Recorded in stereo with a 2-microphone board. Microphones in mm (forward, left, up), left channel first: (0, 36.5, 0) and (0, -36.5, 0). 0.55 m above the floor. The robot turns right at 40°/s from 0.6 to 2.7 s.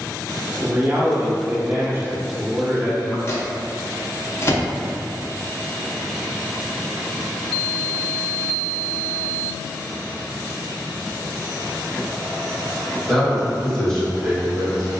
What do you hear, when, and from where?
0.6 s a man speaking: 115° right, 0.7 m; by 3.2 s 35° right, 0.7 m
3.3 s a microwave: 35° left (ahead or behind), 0.5 m
13.1 s a man speaking: 5° left (ahead or behind), 1.2 m